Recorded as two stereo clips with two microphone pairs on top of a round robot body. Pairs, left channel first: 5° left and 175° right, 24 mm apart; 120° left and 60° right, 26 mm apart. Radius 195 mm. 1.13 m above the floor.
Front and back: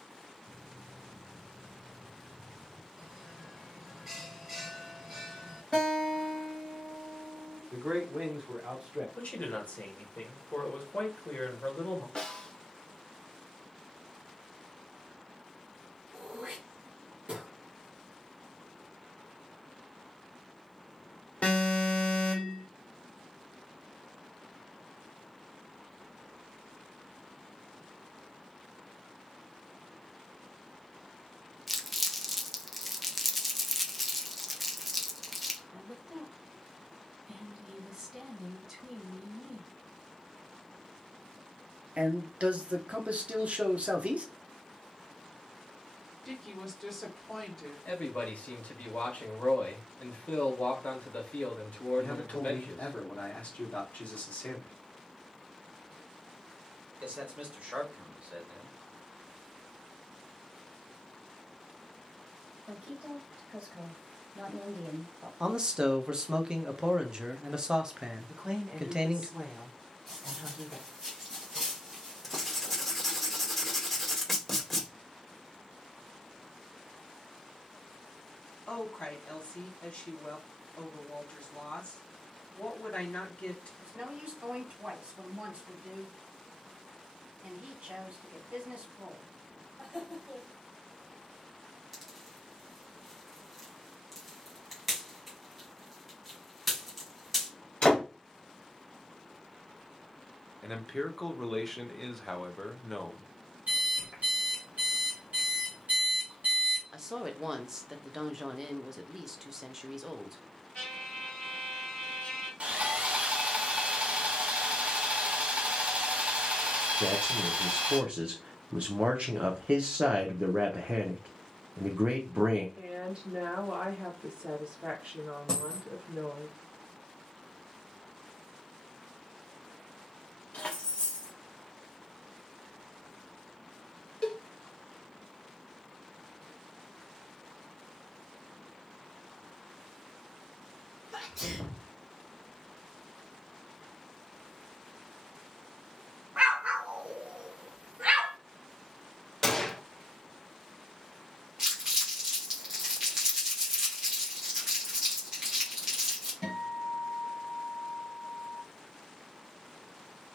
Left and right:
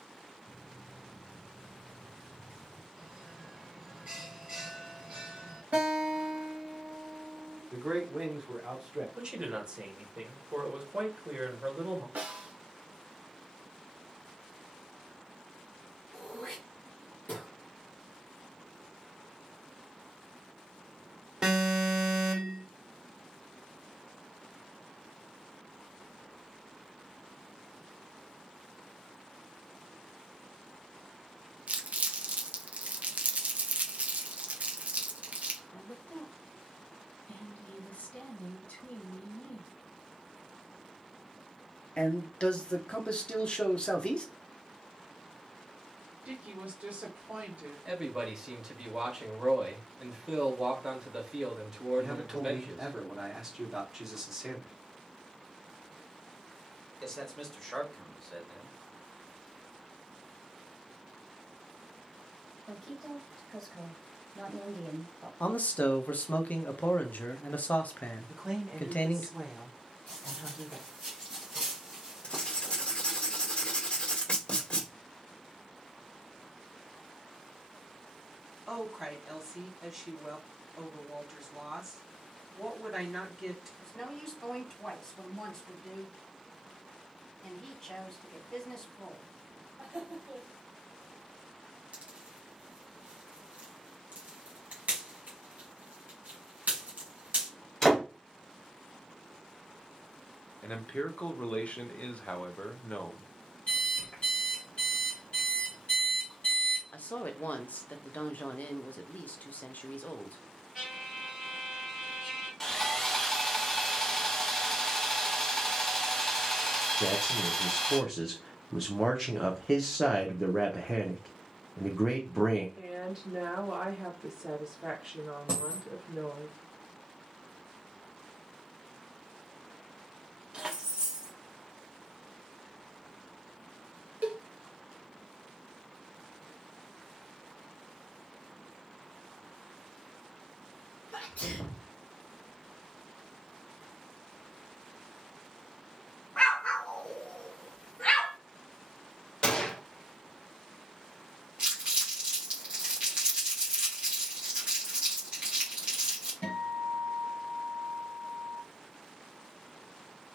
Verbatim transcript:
The great wings were outstretched. But she did not say anything, for it was quite clear in her little mouth. And does the compass still show southeast? Dickie was disappointed. Everybody seemed to be watching Roy, and Phil walked onto the field and toward him. You haven't told me ever when I asked you about Jesus and Sammy. Guess that's Mister Sharpcomb who said that. Poquito Cusco, not an Indian. On the stove were smoking a porringer and a saucepan containing swale and Hojita. Oh, cried Elsie as she wept over Walter's loss. What would I not give to... It's no use going twice when once would do. And he chose to get business full. An empirical relation is, however, known. I saw at once that the Donjon Inn was at least two centuries old. Jackson with his forces was marching up his side of the Rappahannock in the Great Brain. And now I have the satisfaction on want of knowing.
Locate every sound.
0.5 s footsteps: 30° left, 1.6 m; by 2.9 s 85° left, 1.9 m
3.0 s a bell: 90° right, 1.9 m
5.7 s a guitar: 70° right, 1.0 m
7.7 s a man speaking: 125° right, 1.0 m
9.2 s a man speaking: 5° right, 1.1 m
12.2 s a snare drum: 50° right, 1.1 m
16.1 s throat clearing: 140° left, 0.8 m
21.4 s an alarm: 10° left, 1.7 m
31.7 s crumpling: 90° right, 0.7 m
35.7 s a woman speaking: 110° left, 1.2 m
42.0 s a man speaking: 165° left, 0.9 m
46.2 s a woman speaking: 80° right, 1.0 m
47.9 s a man speaking: 15° left, 1.4 m
52.0 s a man speaking: 20° left, 1.2 m
57.0 s a man speaking: 170° right, 1.5 m
62.7 s a woman speaking: 150° right, 1.4 m
65.4 s a man speaking: 125° left, 0.5 m
68.3 s a woman speaking: 135° right, 1.1 m
70.1 s running footsteps: 80° left, 1.9 m; by 73.2 s 95° right, 1.5 m
72.2 s writing: 90° left, 1.5 m
78.7 s a woman speaking: 20° left, 1.6 m
83.8 s a woman speaking: 175° right, 1.6 m
89.8 s laughter: 90° right, 1.6 m
91.9 s a pop: 85° right, 1.5 m
97.8 s a door slam: 45° left, 1.3 m
100.6 s a man speaking: 85° left, 0.6 m
103.7 s an alarm clock: 165° left, 1.2 m
106.9 s a woman speaking: 110° left, 0.6 m
110.7 s a trumpet: 20° left, 1.1 m
112.6 s sawing: 175° right, 1.0 m
117.0 s a man speaking: 155° right, 0.6 m
122.8 s a woman speaking: 135° right, 1.1 m
125.5 s a dropped coin: 75° right, 0.6 m
130.5 s keys jangling: 5° right, 0.9 m
134.2 s a cowbell: 50° right, 0.7 m
141.1 s a sneeze: 105° left, 1.2 m
146.4 s an explosion: 155° left, 0.7 m
149.4 s a gunshot: 75° left, 0.8 m
151.6 s crumpling: 110° right, 1.0 m
156.4 s a guitar: 85° left, 1.8 m